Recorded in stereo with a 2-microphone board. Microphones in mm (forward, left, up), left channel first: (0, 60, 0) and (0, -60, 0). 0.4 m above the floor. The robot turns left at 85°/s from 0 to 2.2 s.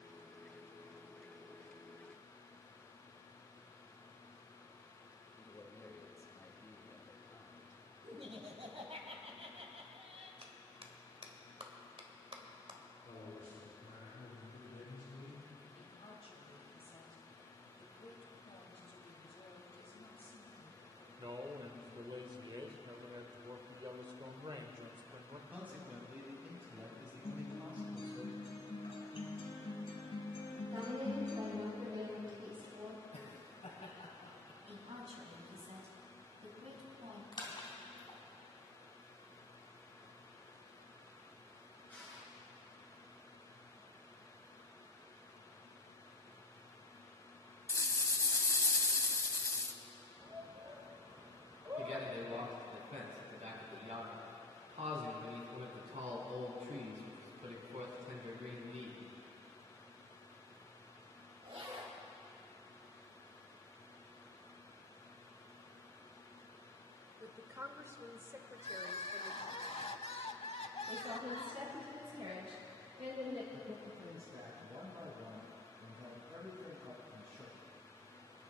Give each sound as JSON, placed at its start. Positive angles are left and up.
{"t": 5.3, "sound": "a man speaking", "side_deg": 25, "distance_m": 1.9}
{"t": 8.0, "sound": "laughter", "side_deg": -55, "distance_m": 1.9}
{"t": 10.4, "sound": "a clap", "side_deg": -50, "distance_m": 1.5}
{"t": 13.0, "sound": "a man speaking", "side_deg": 75, "distance_m": 5.0}
{"t": 15.8, "sound": "a woman speaking", "side_deg": 55, "distance_m": 2.5}
{"t": 21.2, "sound": "a man speaking", "side_deg": -40, "distance_m": 1.2}
{"t": 25.5, "sound": "a man speaking", "side_deg": -15, "distance_m": 3.0}
{"t": 27.2, "sound": "a guitar", "side_deg": 50, "distance_m": 2.0}
{"t": 30.7, "sound": "a woman speaking", "side_deg": -40, "distance_m": 3.0}
{"t": 33.1, "sound": "laughter", "side_deg": 65, "distance_m": 3.0}
{"t": 34.7, "sound": "a woman speaking", "side_deg": -60, "distance_m": 3.0}
{"t": 37.3, "sound": "a splash", "side_deg": 40, "distance_m": 3.0}
{"t": 41.9, "sound": "crushing", "side_deg": 15, "distance_m": 4.0}
{"t": 47.7, "sound": "a rattle", "side_deg": 25, "distance_m": 0.6}
{"t": 50.2, "sound": "a shout", "side_deg": -35, "distance_m": 1.3}
{"t": 51.8, "sound": "a man speaking", "side_deg": -75, "distance_m": 4.0}
{"t": 61.4, "sound": "a zipper", "side_deg": -50, "distance_m": 2.5}
{"t": 67.2, "sound": "a woman speaking", "side_deg": -25, "distance_m": 0.9}
{"t": 68.6, "sound": "crying", "side_deg": 60, "distance_m": 0.7}
{"t": 70.9, "sound": "a woman speaking", "side_deg": -50, "distance_m": 5.5}
{"t": 73.5, "sound": "a man speaking", "side_deg": -50, "distance_m": 3.5}